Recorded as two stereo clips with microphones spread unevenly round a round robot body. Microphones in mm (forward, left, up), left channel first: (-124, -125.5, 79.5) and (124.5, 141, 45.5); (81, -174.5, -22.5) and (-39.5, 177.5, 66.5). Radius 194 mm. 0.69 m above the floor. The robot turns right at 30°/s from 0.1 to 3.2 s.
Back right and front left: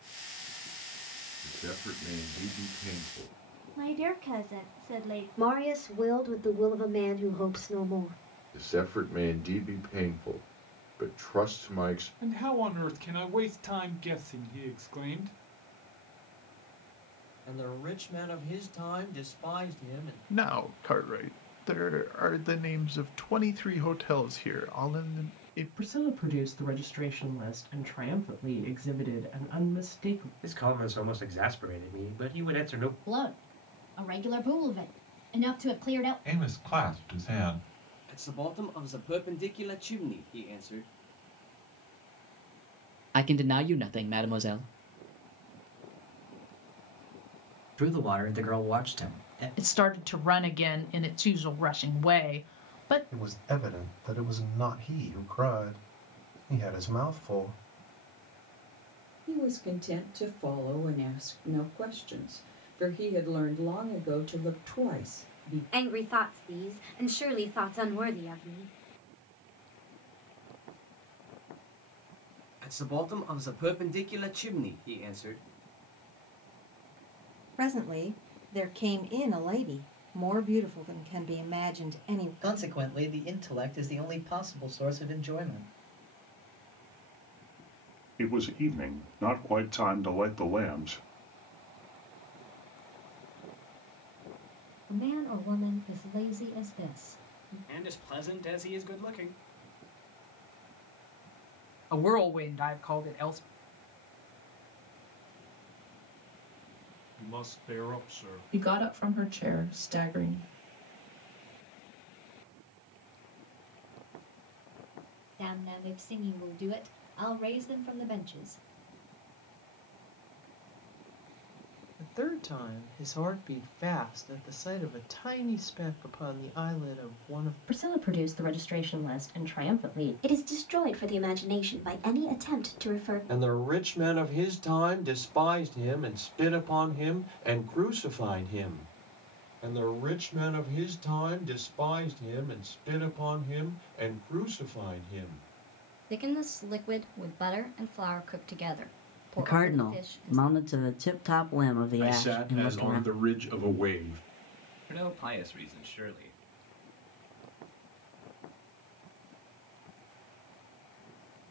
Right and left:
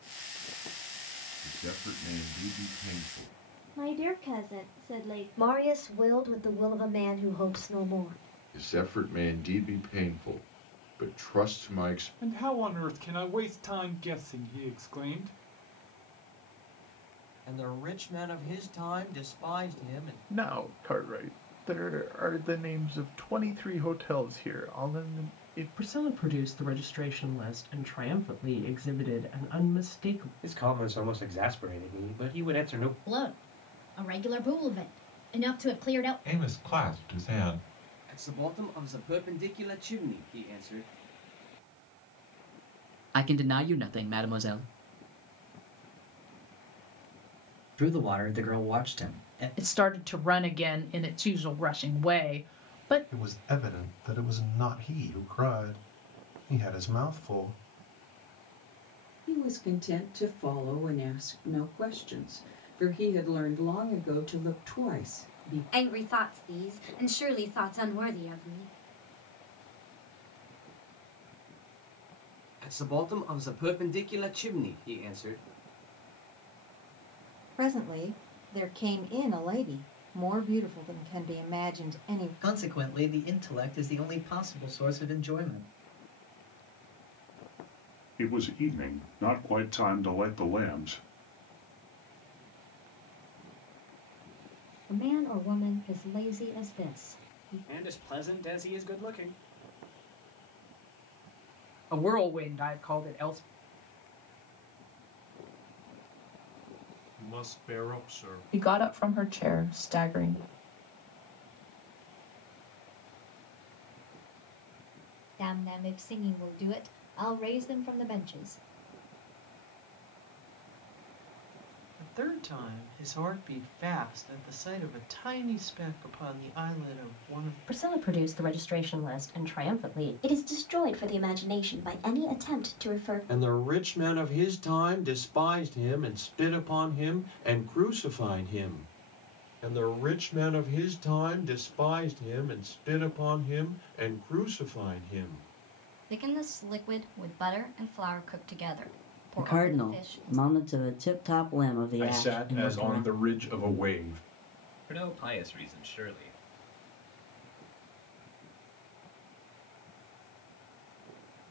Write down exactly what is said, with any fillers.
This effort may indeed be painful. My dear cousin, said Lady Marius willed with the will of a man who hopes no more. This effort may indeed be painful, but trust to my ex- And how on earth can I waste time guessing, he exclaimed. And the rich men of his time despised him. And now, Cartwright, there are the names of twenty-three hotels here, all in the... Priscilla produced the registration list and triumphantly exhibited an unmistakable... His comments almost exasperated me, but he would answer no... Look, a regular pool event. Enough to have cleared out... Amos clasped his hand. It's the bottom of the perpendicular chimney, he answered. I can deny you nothing, mademoiselle. Through the water, the girl watched him. It started to run again in its usual rushing way, but... It was evident that it was not he who cried. He had his mouth full. He was content to follow and ask no questions, for he had learned long ago to look twice. Be angry thoughts these, and surely thoughts unworthy of me. It's the bottom of the perpendicular chimney, he answered. Presently, there came in a lady, more beautiful than can be imagined any... Consequently, the intellect is the only possible source of enjoyment. It was evening, not quite time to light the lamps. A man or woman as lazy as this. And as pleasant as he is good-looking. A whirlwind, I've called it else. You must bear up, sir. She got up from her chair, staggering. Damn them if singing will do it. I'll raise them from the benches. The third time, his heart beat fast at the sight of a tiny speck upon the eyelid of one of... Priscilla produced the registration list and triumphantly... It is destroyed for the imagination by any attempt to refer... And the rich men of his time despised him and spit upon him and crucified him. And the rich men of his time despised him and spit upon him and crucified him. Thicken this liquid with butter and flour cooked together. The cardinal, mounted to the tip-top limb of the I ash... I sat as on on the ridge of a wave. For no pious reason, surely.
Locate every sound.
1.4 s a man speaking: 55° left, 1.3 m; by 3.4 s 110° left, 1.3 m
3.8 s a woman speaking: 20° left, 0.7 m
5.4 s a woman speaking: 40° right, 2 m
8.5 s a man speaking: 35° right, 2 m
12.2 s a man speaking: 15° left, 1.2 m
17.5 s a man speaking: 60° right, 1.7 m
20.3 s a man speaking: 155° right, 0.6 m
25.8 s a woman speaking: 15° right, 3.5 m
30.4 s a man speaking: 25° left, 1.3 m
33.1 s a woman speaking: 20° right, 4 m
36.2 s a man speaking: 40° right, 2.5 m
38.1 s a man speaking: 165° left, 1.0 m
43.1 s a man speaking: 65° left, 0.5 m
47.8 s a man speaking: 25° left, 1.5 m
49.6 s a woman speaking: 145° right, 0.9 m
53.1 s a man speaking: 30° right, 3.5 m
59.3 s a woman speaking: 25° right, 1.9 m
65.7 s a woman speaking: 35° right, 2 m
72.6 s a man speaking: 5° left, 1.9 m
77.6 s a woman speaking: 15° left, 0.9 m
82.4 s a man speaking: 25° right, 2.5 m
88.2 s a man speaking: 40° right, 1.4 m
94.9 s a woman speaking: 5° right, 4 m
97.7 s a man speaking: 140° right, 1.4 m
101.9 s a woman speaking: 145° right, 0.8 m
107.2 s a man speaking: 25° right, 4 m
108.5 s a woman speaking: 15° right, 3 m
115.4 s a woman speaking: 5° right, 4 m
122.0 s a woman speaking: 145° left, 0.9 m
127.7 s a woman speaking: 20° right, 4 m
130.2 s a woman speaking: 5° left, 1.6 m
133.3 s a man speaking: 30° right, 2 m
139.6 s a man speaking: 25° right, 2.5 m
146.1 s a woman speaking: 90° left, 0.9 m
149.4 s a man speaking: 110° right, 0.5 m
152.0 s a man speaking: 5° left, 1.4 m
154.9 s a man speaking: 20° right, 3 m